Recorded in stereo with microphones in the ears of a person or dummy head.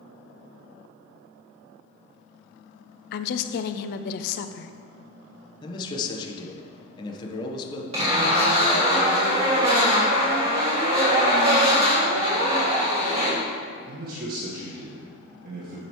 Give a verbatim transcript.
I'm just getting him a bit of supper. The mistress said she did, and if the girl was willing...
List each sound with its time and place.
3.1 s a woman speaking: 60° left (ahead or behind), 0.6 m
5.6 s a man speaking: 30° left (ahead or behind), 1.1 m
7.9 s a zipper: 35° right (ahead or behind), 2.5 m
13.9 s a man speaking: 55° right (ahead or behind), 1.6 m